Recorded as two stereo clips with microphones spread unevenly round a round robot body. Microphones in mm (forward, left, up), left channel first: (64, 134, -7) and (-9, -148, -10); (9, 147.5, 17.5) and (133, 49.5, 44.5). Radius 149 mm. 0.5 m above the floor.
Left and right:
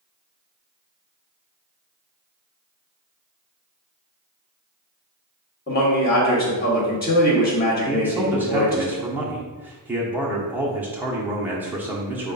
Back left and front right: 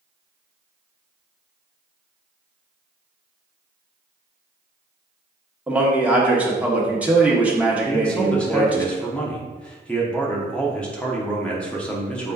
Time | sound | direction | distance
5.7 | a man speaking | 50° left | 1.2 m
7.8 | a man speaking | 175° right | 0.8 m